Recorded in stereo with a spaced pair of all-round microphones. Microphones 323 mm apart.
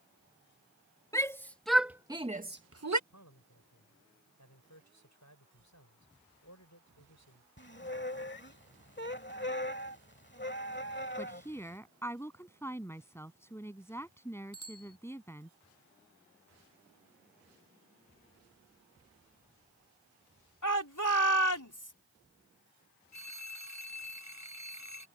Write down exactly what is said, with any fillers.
Mister Penis, please. Having purchased a tribe of themselves, ordered it to be received. But here, I will confine myself to an exact narrative of the event. Advance!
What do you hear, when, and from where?
1.1 s a shout: 10° left (ahead or behind); by 3.0 s 60° right (ahead or behind)
3.1 s a man speaking: 60° left (ahead or behind)
7.6 s a squeak: 35° left (ahead or behind)
11.2 s a woman speaking: 10° left (ahead or behind)
14.5 s a bicycle bell: 50° left (ahead or behind)
20.6 s a shout: 70° left (ahead or behind)
23.1 s a phone ringing: 60° left (ahead or behind)